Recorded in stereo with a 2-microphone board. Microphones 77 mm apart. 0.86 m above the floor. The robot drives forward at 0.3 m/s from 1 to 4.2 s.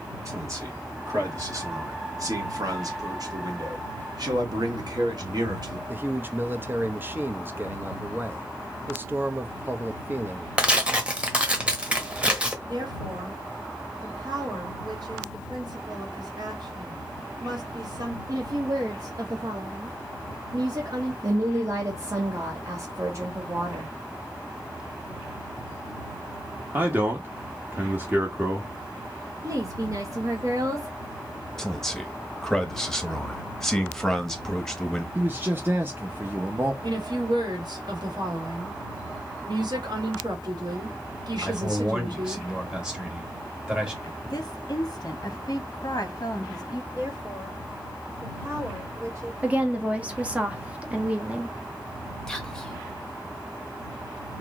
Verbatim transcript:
Tenancy, cried the Sicilian, seeing Franz approach the window. Shall I bring the carriage nearer to them? The huge military machine was getting underway. The storm of public feeling. Therefore, the power which is the principle of this action must be some... In a few words of the following. Music on the newly lighted sun god asked for a drink of water. I don't, came the Scarecrow. Please be nice to her, girls. Excellency, cried the Cicerone, seeing Franz approach the window. He was just asking for you a moment. In a few words of the following. Music uninterruptedly. I forewarned you, Signor Pastrini, that I should... This instant a faint cry fell on his ear. Therefore, the power which is... Again the voice was soft and wheedling. W.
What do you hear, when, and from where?
0.2 s a man speaking: 45° right (ahead or behind), 1.9 m; by 5.8 s 60° right (ahead or behind), 1.5 m
5.9 s a man speaking: 25° right (ahead or behind), 0.6 m
10.6 s tearing paper: 15° right (ahead or behind), 0.9 m
12.7 s a woman speaking: 65° right (ahead or behind), 2 m
18.3 s a woman speaking: 60° right (ahead or behind), 0.9 m
21.2 s a woman speaking: 45° right (ahead or behind), 1.2 m
26.7 s a man speaking: 25° right (ahead or behind), 0.9 m
29.4 s a woman speaking: 45° right (ahead or behind), 0.8 m
31.6 s a man speaking: 5° left (ahead or behind), 1.0 m
35.1 s a man speaking: 30° right (ahead or behind), 0.7 m
36.8 s a woman speaking: 65° right (ahead or behind), 1.5 m
41.4 s a man speaking: 10° right (ahead or behind), 1.7 m
44.0 s a woman speaking: 50° left (ahead or behind), 0.8 m
46.9 s a woman speaking: 35° right (ahead or behind), 2 m
49.4 s a woman speaking: 20° right (ahead or behind), 0.8 m
52.3 s whispering: 10° left (ahead or behind), 0.5 m